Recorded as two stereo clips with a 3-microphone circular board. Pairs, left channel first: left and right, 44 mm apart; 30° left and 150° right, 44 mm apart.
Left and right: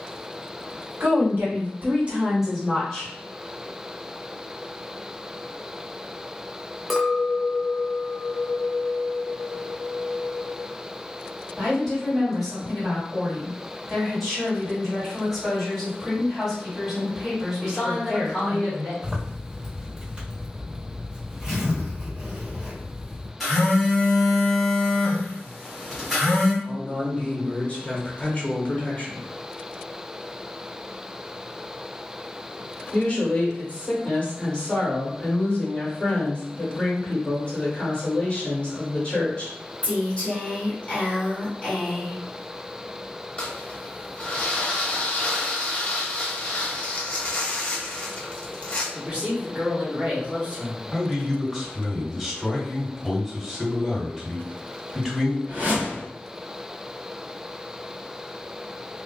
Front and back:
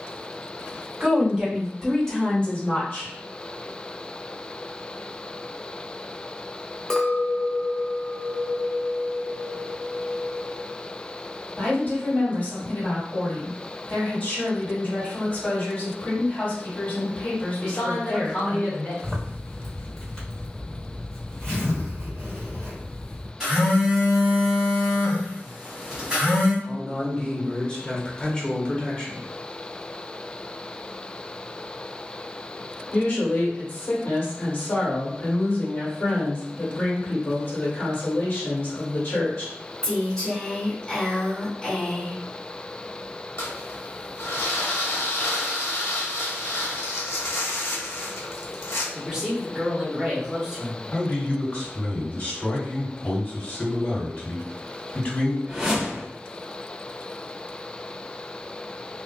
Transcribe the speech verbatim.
Go and get me three times as much. Ivan did remember something about hoarding. There had surely been dreadful exposures of prudent housekeepers in the papers before their colony of myths. All non-game birds should have perpetual protection. Usually, it's sickness and sorrow and losing their friends that bring people to the consolations of the church. D J L A. He perceived the girl in gray close to him. How do you explain the striking points of similarity between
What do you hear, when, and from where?
1.0 s a woman speaking: 85° right, 1.7 m; by 3.1 s 20° left, 1.5 m
6.9 s a clink: straight ahead, 0.5 m
11.6 s a woman speaking: 5° right, 1.9 m
17.6 s a man speaking: 20° left, 1.0 m
19.0 s a zipper: 35° right, 1.7 m
23.4 s a phone buzzing: 165° left, 1.4 m
26.6 s a man speaking: 80° left, 0.9 m
32.9 s a woman speaking: 40° left, 1.2 m
39.8 s a woman speaking: 75° left, 1.5 m
43.4 s crumpling: 25° left, 0.7 m
49.0 s a man speaking: 90° right, 1.2 m
50.9 s a man speaking: 10° right, 2.0 m
55.5 s a whoosh: 75° right, 1.2 m